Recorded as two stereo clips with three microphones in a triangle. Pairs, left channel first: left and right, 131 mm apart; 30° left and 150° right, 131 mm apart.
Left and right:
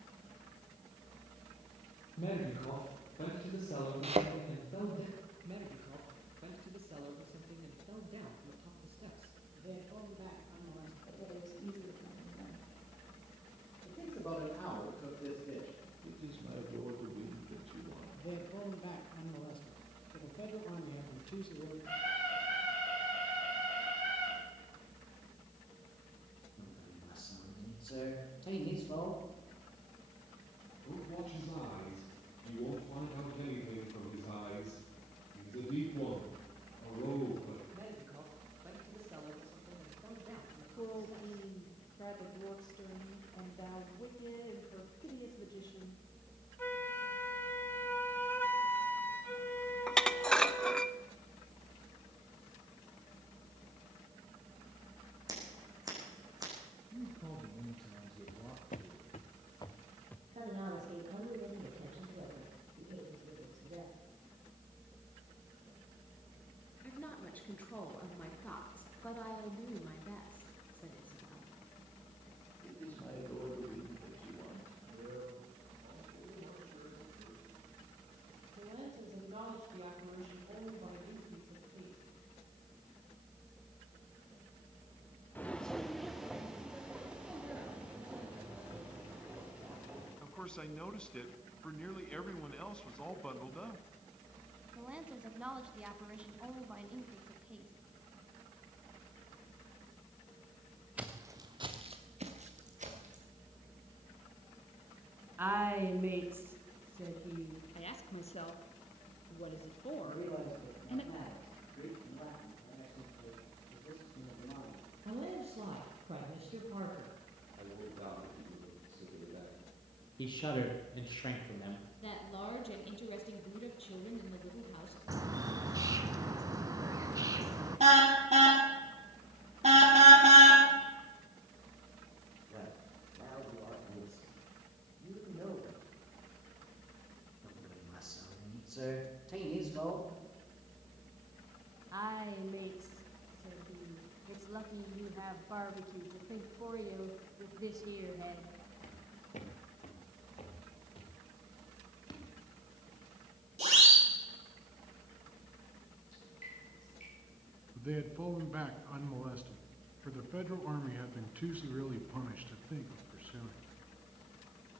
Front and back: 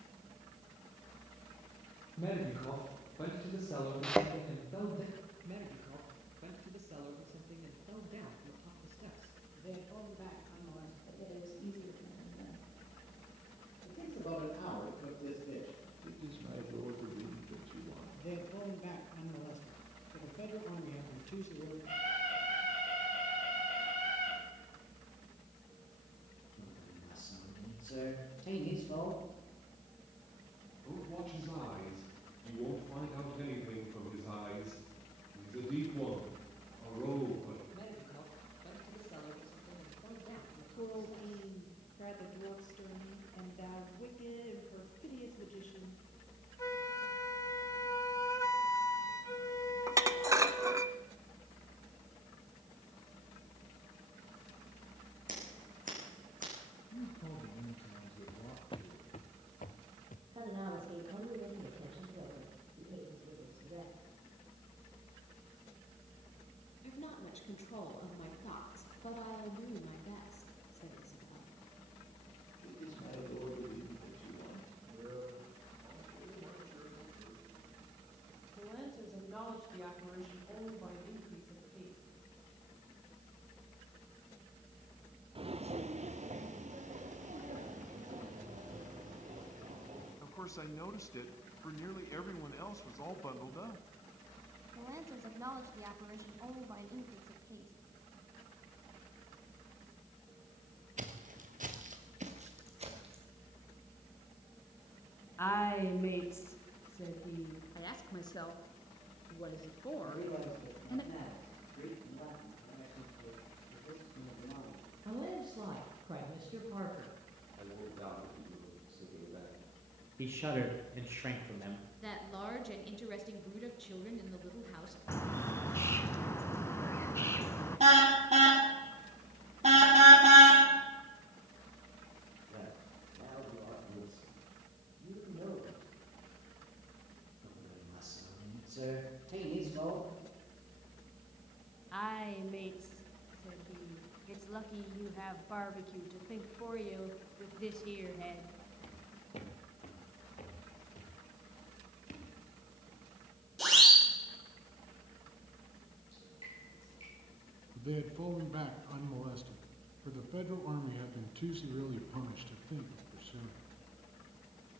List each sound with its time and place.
2.2 s a man speaking: 85° left, 5 m
4.0 s a thud: 55° right, 1.3 m
5.4 s a man speaking: 130° right, 2.5 m
9.6 s a man speaking: 45° right, 6.5 m
11.1 s a woman speaking: 30° left, 6.5 m
13.8 s a man speaking: 15° left, 6.5 m
16.0 s a man speaking: 115° right, 2.5 m
18.1 s a man speaking: 45° left, 3 m
21.9 s a scream: 10° left, 8 m
26.6 s a man speaking: 45° left, 6.5 m
30.9 s a man speaking: 115° left, 6 m
37.7 s a man speaking: 20° right, 5.5 m
40.8 s a woman speaking: 35° left, 3.5 m
46.6 s a flute: 40° left, 1.0 m
49.9 s dishes clattering: 170° left, 0.8 m
55.3 s scissors: 150° right, 6 m
56.9 s a man speaking: 5° left, 2.5 m
58.3 s footsteps: 95° left, 0.9 m; by 60.2 s 10° left, 0.8 m
60.3 s a woman speaking: 105° right, 5 m
66.8 s a woman speaking: 15° left, 3 m
72.6 s a man speaking: 15° left, 7.5 m
74.8 s a man speaking: 90° right, 9 m
78.6 s a woman speaking: 60° right, 6.5 m
85.3 s footsteps: 165° left, 0.7 m; by 90.1 s 170° right, 6 m
90.2 s a man speaking: 15° left, 1.1 m
94.8 s a woman speaking: 160° right, 1.6 m
101.0 s footsteps: 170° right, 1.9 m; by 103.3 s 105° right, 3.5 m
105.4 s a woman speaking: 25° right, 1.9 m
107.8 s a woman speaking: 80° left, 1.7 m
110.0 s a man speaking: 45° left, 9 m
115.0 s a man speaking: 105° right, 2.5 m
117.6 s a man speaking: 105° right, 6.5 m
120.2 s a man speaking: 140° left, 3 m
122.0 s a woman speaking: 115° left, 2.5 m
125.1 s a bird: 35° right, 0.8 m
127.8 s a car horn: 120° right, 4 m
132.5 s a man speaking: 155° right, 5.5 m
137.4 s a man speaking: 175° right, 7.5 m
141.9 s a woman speaking: 50° right, 1.6 m
148.8 s footsteps: 70° left, 2.5 m; by 152.4 s 30° left, 3 m
153.6 s a siren: 60° right, 9 m
156.1 s dripping: 70° left, 7 m
157.8 s a man speaking: 165° right, 1.8 m